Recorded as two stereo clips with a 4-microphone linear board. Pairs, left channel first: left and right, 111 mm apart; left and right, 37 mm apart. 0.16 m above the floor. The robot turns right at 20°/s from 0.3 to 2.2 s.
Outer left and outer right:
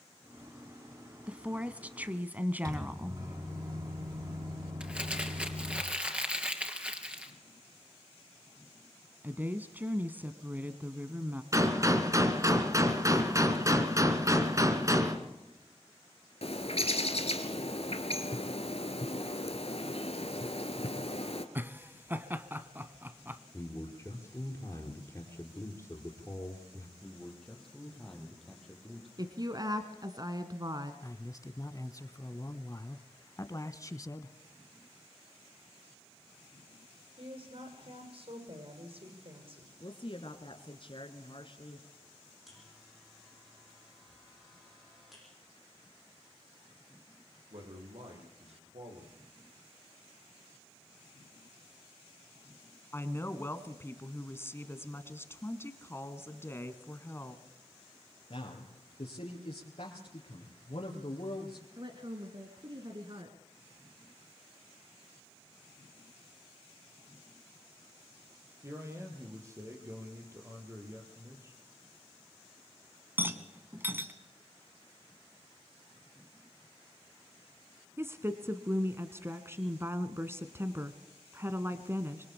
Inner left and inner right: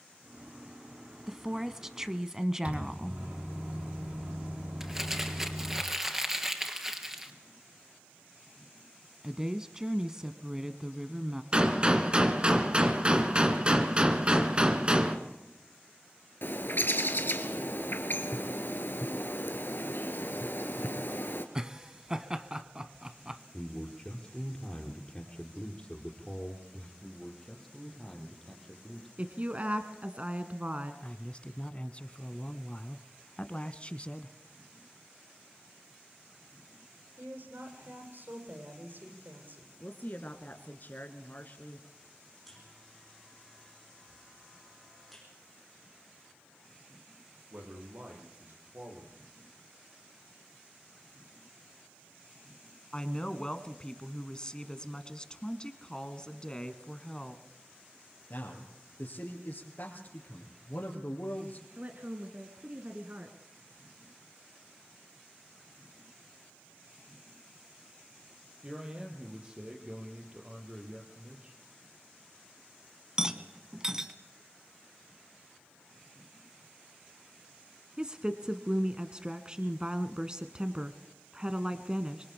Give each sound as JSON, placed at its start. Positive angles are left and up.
{"t": 1.3, "sound": "a woman speaking", "side_deg": -10, "distance_m": 1.0}
{"t": 2.6, "sound": "a microwave", "side_deg": -35, "distance_m": 4.0}
{"t": 4.8, "sound": "crumpling", "side_deg": -10, "distance_m": 3.0}
{"t": 9.2, "sound": "a woman speaking", "side_deg": -15, "distance_m": 1.1}
{"t": 11.5, "sound": "a gunshot", "side_deg": -30, "distance_m": 2.5}
{"t": 16.4, "sound": "a bird", "side_deg": 60, "distance_m": 2.0}
{"t": 21.6, "sound": "laughter", "side_deg": -20, "distance_m": 1.1}
{"t": 23.5, "sound": "a man speaking", "side_deg": 25, "distance_m": 3.5}
{"t": 27.0, "sound": "a man speaking", "side_deg": 5, "distance_m": 6.5}
{"t": 29.2, "sound": "a woman speaking", "side_deg": -35, "distance_m": 1.5}
{"t": 31.0, "sound": "a man speaking", "side_deg": 30, "distance_m": 1.2}
{"t": 37.2, "sound": "a woman speaking", "side_deg": -60, "distance_m": 8.5}
{"t": 39.8, "sound": "a woman speaking", "side_deg": 50, "distance_m": 2.0}
{"t": 42.5, "sound": "a buzzer", "side_deg": 0, "distance_m": 9.0}
{"t": 47.5, "sound": "a man speaking", "side_deg": -70, "distance_m": 8.5}
{"t": 52.9, "sound": "a woman speaking", "side_deg": 20, "distance_m": 1.9}
{"t": 58.3, "sound": "a man speaking", "side_deg": 60, "distance_m": 4.0}
{"t": 61.8, "sound": "a woman speaking", "side_deg": -45, "distance_m": 1.9}
{"t": 68.6, "sound": "a man speaking", "side_deg": -25, "distance_m": 5.5}
{"t": 73.2, "sound": "a rattle", "side_deg": -20, "distance_m": 1.7}
{"t": 78.0, "sound": "a woman speaking", "side_deg": -20, "distance_m": 1.3}